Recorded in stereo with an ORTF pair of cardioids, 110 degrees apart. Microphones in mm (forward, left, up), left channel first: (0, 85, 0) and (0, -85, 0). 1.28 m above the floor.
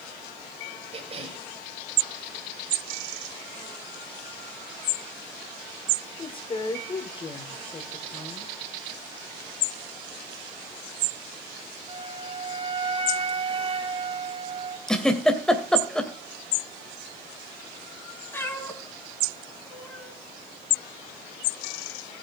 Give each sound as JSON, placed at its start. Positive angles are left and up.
{"t": 0.9, "sound": "a cough", "azimuth_deg": -35, "distance_m": 6.0}
{"t": 6.2, "sound": "a woman speaking", "azimuth_deg": 30, "distance_m": 4.0}
{"t": 11.9, "sound": "a flute", "azimuth_deg": -30, "distance_m": 2.0}
{"t": 14.9, "sound": "a giggle", "azimuth_deg": 5, "distance_m": 2.5}
{"t": 18.3, "sound": "a cat meowing", "azimuth_deg": 15, "distance_m": 4.0}